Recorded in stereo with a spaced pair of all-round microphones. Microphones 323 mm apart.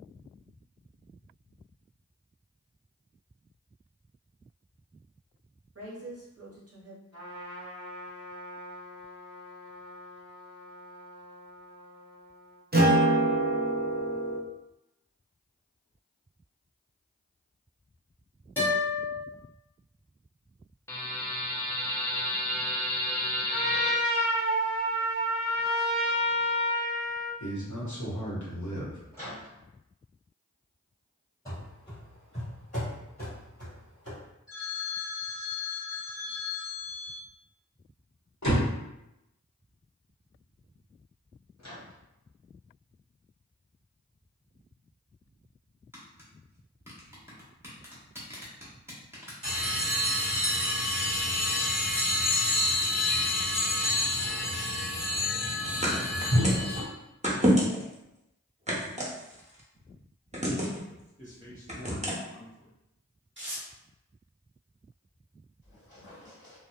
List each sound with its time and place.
5.8 s a woman speaking: 50° right (ahead or behind), 0.7 m
7.1 s a trumpet: 60° left (ahead or behind), 1.2 m
12.7 s a guitar: 30° right (ahead or behind), 0.5 m
18.6 s a guitar: 5° left (ahead or behind), 1.4 m
20.9 s a buzzer: 10° left (ahead or behind), 0.5 m
23.5 s a trumpet: 5° left (ahead or behind), 1.4 m
27.4 s a man speaking: 65° left (ahead or behind), 1.0 m
29.1 s a microwave: 10° left (ahead or behind), 1.4 m
31.4 s running footsteps: 10° left (ahead or behind), 1.8 m; by 34.2 s 40° left (ahead or behind), 1.5 m
34.5 s a phone ringing: 10° left (ahead or behind), 1.3 m
38.4 s a door slam: 60° left (ahead or behind), 1.1 m
41.6 s a microwave: 60° left (ahead or behind), 0.8 m
45.9 s tapping: 10° right (ahead or behind), 0.8 m
49.4 s a bell: 25° left (ahead or behind), 1.5 m
55.8 s a thud: 20° right (ahead or behind), 0.6 m
61.2 s a man speaking: 25° left (ahead or behind), 0.8 m
63.4 s tearing paper: 40° right (ahead or behind), 0.6 m
65.6 s a squeak: 25° left (ahead or behind), 1.5 m